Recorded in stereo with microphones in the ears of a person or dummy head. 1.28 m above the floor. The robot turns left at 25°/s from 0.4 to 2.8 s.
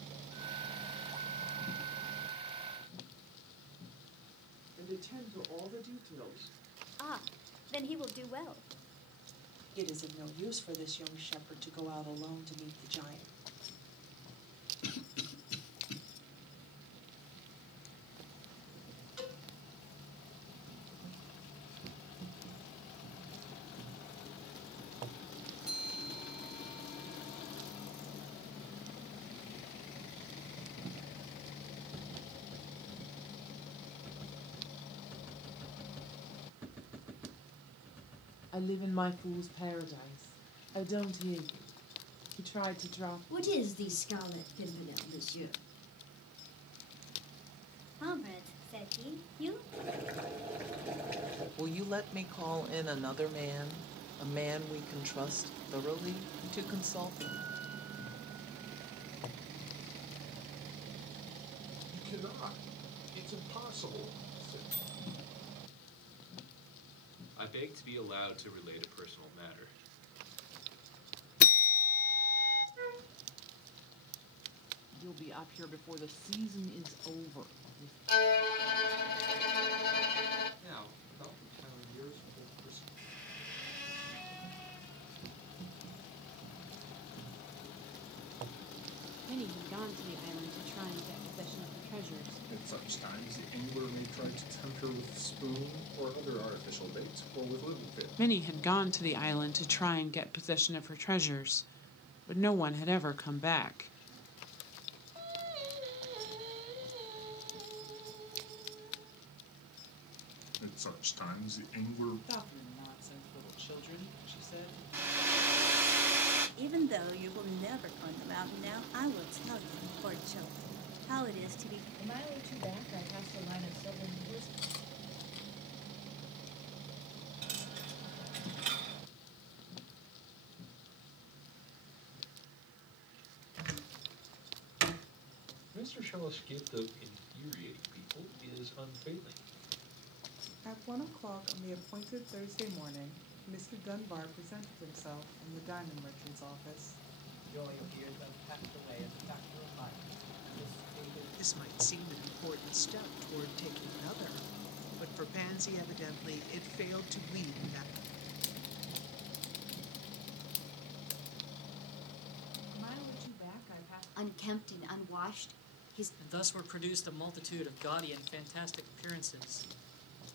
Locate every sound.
4.8 s a woman speaking: 15° right (ahead or behind), 3.5 m
7.0 s a woman speaking: 10° left (ahead or behind), 0.8 m
9.8 s a woman speaking: centre (ahead or behind), 6.5 m
14.8 s a cough: 75° left (ahead or behind), 1.3 m
19.2 s a cowbell: 5° right (ahead or behind), 5.5 m
25.6 s a bell: 5° right (ahead or behind), 4 m
31.9 s tapping: 10° right (ahead or behind), 5 m
38.5 s a woman speaking: 25° left (ahead or behind), 0.9 m
43.3 s a woman speaking: 85° left, 1.4 m
48.0 s a woman speaking: 5° right (ahead or behind), 2 m
49.7 s boiling: 10° right (ahead or behind), 5.5 m
51.6 s a woman speaking: 10° right (ahead or behind), 0.9 m
57.2 s a guitar: 10° right (ahead or behind), 6.5 m
61.9 s a man speaking: 25° right (ahead or behind), 1.7 m
64.7 s a microwave: 15° left (ahead or behind), 5 m
67.4 s a man speaking: 70° left (ahead or behind), 2.5 m
71.4 s a bell: 45° left (ahead or behind), 1.2 m
72.8 s a flute: 30° right (ahead or behind), 1.1 m
74.9 s a woman speaking: 5° left (ahead or behind), 0.6 m
78.1 s a violin: 45° left (ahead or behind), 2.5 m
80.6 s a man speaking: 10° right (ahead or behind), 5 m
83.0 s a squeak: 5° left (ahead or behind), 5 m
89.3 s a woman speaking: 10° right (ahead or behind), 0.7 m
92.5 s a man speaking: 25° left (ahead or behind), 2.5 m
98.2 s a woman speaking: 15° left (ahead or behind), 0.6 m
105.2 s singing: 30° right (ahead or behind), 1.6 m
110.6 s a man speaking: 80° left, 1.7 m
112.3 s a woman speaking: 30° left (ahead or behind), 2.5 m
114.9 s a hair dryer: 10° right (ahead or behind), 1.5 m
116.6 s a woman speaking: 55° right (ahead or behind), 0.7 m
122.0 s a woman speaking: 10° right (ahead or behind), 6 m
124.6 s cutlery clinking: 55° left (ahead or behind), 1.7 m
127.4 s a dropped coin: 20° right (ahead or behind), 0.6 m
133.6 s a cupboard door: 60° right (ahead or behind), 1.0 m
135.7 s a man speaking: 5° left (ahead or behind), 6 m
140.6 s a woman speaking: 5° right (ahead or behind), 1.3 m
147.5 s a man speaking: 10° left (ahead or behind), 6 m
151.4 s a woman speaking: 60° left (ahead or behind), 0.8 m
157.9 s typing on a keyboard: 40° left (ahead or behind), 0.5 m
162.7 s a woman speaking: 85° left, 1.6 m
164.2 s a woman speaking: 60° left (ahead or behind), 1.8 m
166.2 s a man speaking: 65° left (ahead or behind), 1.1 m